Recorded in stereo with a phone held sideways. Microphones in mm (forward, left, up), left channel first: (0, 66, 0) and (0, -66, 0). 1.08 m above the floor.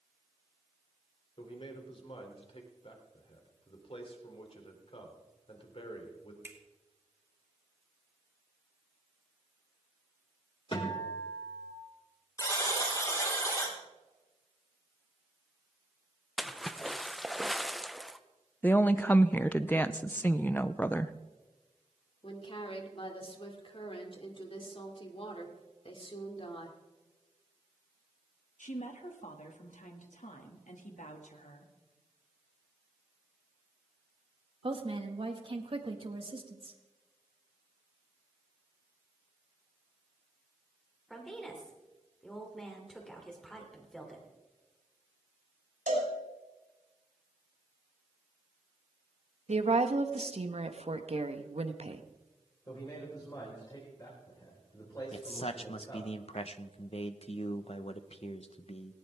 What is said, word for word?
So he made up his mind to take back the head to the place from which it had come, and to bury it with it. They only come here to dance and sing, you know, brother. When carried by the swift current into this salty water, they soon die. She met her father from time to time, and he bowed to her. Both man and wife came quickly to her assistance. From Venus. The old man took out his pipe and filled it. The arrival of the steamer at Fort Garry, Winnipeg. So he made up his mind to take back the head to the place. Yet such must be the impression conveyed to you by what appears to be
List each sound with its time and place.
1.4 s a man speaking: 50° left (ahead or behind), 3 m
6.4 s a finger snap: 20° right (ahead or behind), 2.5 m
10.7 s a guitar: 45° left (ahead or behind), 4.5 m
12.4 s a buzzer: 25° left (ahead or behind), 4 m
16.4 s a splash: centre (ahead or behind), 0.8 m
18.6 s a woman speaking: 15° left (ahead or behind), 0.5 m
22.2 s a woman speaking: 45° left (ahead or behind), 2.5 m
28.6 s a woman speaking: 70° left (ahead or behind), 1.9 m
34.6 s a woman speaking: 45° right (ahead or behind), 1.7 m
41.1 s a woman speaking: 5° left (ahead or behind), 3 m
45.9 s a cowbell: 80° right, 5.5 m
49.5 s a woman speaking: 55° right (ahead or behind), 1.1 m
52.7 s a man speaking: 30° left (ahead or behind), 4.5 m
55.1 s a man speaking: 50° left (ahead or behind), 1.0 m